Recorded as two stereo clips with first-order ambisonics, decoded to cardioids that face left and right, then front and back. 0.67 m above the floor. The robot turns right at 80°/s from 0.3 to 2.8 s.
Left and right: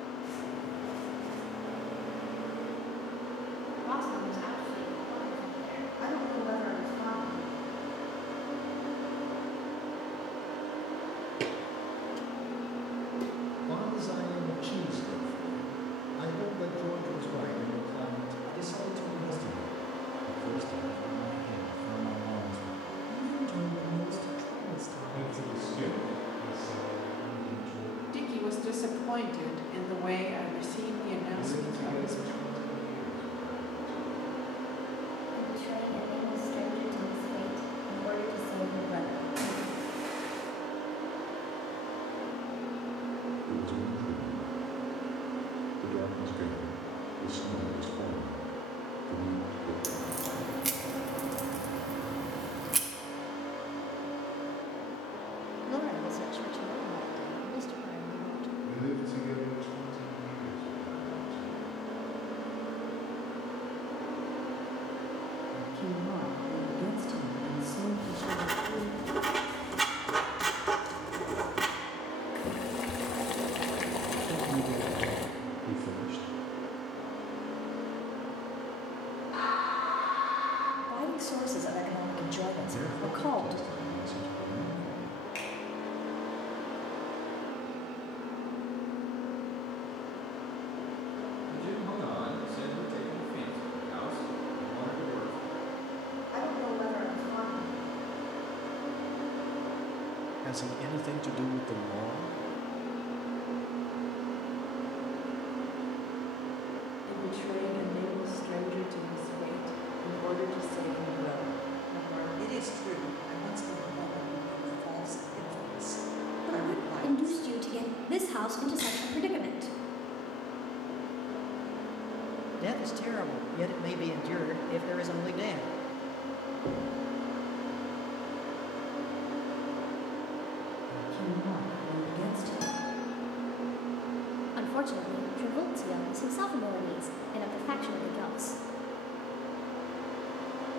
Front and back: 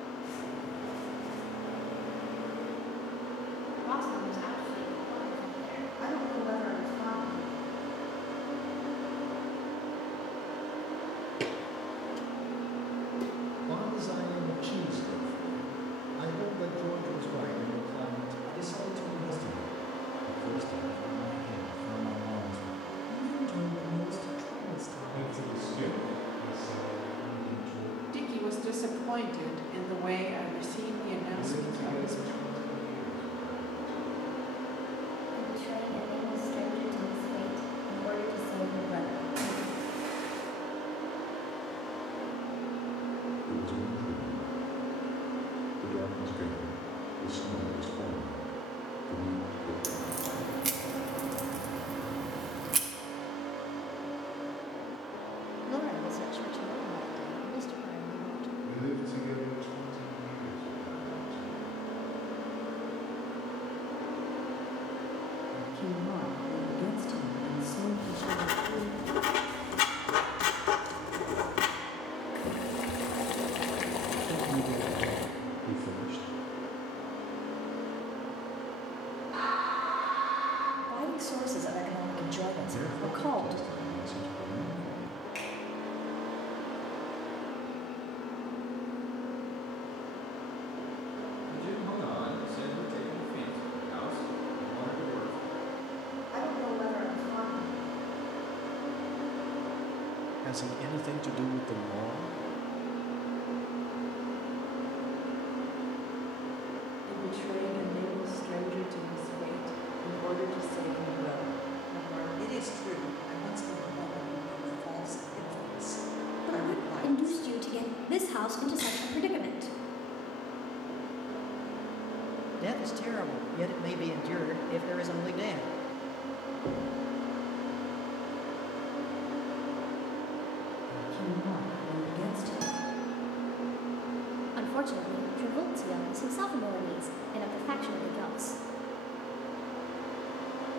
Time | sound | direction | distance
3.9 | a woman speaking | 50° left | 1.4 m
6.0 | a woman speaking | 90° left | 4 m
11.4 | footsteps | 125° right | 0.8 m
13.7 | a man speaking | 150° left | 2 m
18.5 | a man speaking | 105° right | 1.9 m
22.9 | a woman speaking | 100° right | 1.9 m
25.1 | a man speaking | 170° left | 3.5 m
28.1 | a woman speaking | 150° left | 1.8 m
31.3 | a man speaking | 105° left | 3.5 m
35.3 | a woman speaking | 50° left | 3.5 m
39.4 | a splash | straight behind | 2.5 m
43.5 | a man speaking | 85° right | 1.3 m
49.8 | a crack | 155° right | 0.8 m
55.7 | a woman speaking | 60° left | 0.6 m
58.6 | a man speaking | 160° left | 4 m
65.5 | a woman speaking | straight ahead | 1.1 m
68.0 | writing | 10° right | 0.8 m
72.3 | boiling | 40° left | 0.6 m
74.3 | a man speaking | 150° right | 0.9 m
79.3 | a scream | 120° left | 1.7 m
80.8 | a woman speaking | 115° left | 1.2 m
82.6 | a man speaking | 175° right | 1.1 m
85.3 | a finger snap | 90° left | 2.5 m
91.5 | a man speaking | 125° left | 5.5 m
96.3 | a woman speaking | 115° left | 3 m
100.4 | a man speaking | 175° right | 0.6 m
107.1 | a woman speaking | 90° left | 1.8 m
112.4 | a woman speaking | 75° right | 1.4 m
116.5 | a woman speaking | 5° left | 1.2 m
118.8 | a camera shutter | 75° left | 4 m
122.6 | a man speaking | 85° left | 0.6 m
126.7 | knocking | 130° right | 0.8 m
130.9 | a woman speaking | 40° left | 2 m
132.6 | a guitar | 130° left | 3 m
134.6 | a woman speaking | 125° left | 0.9 m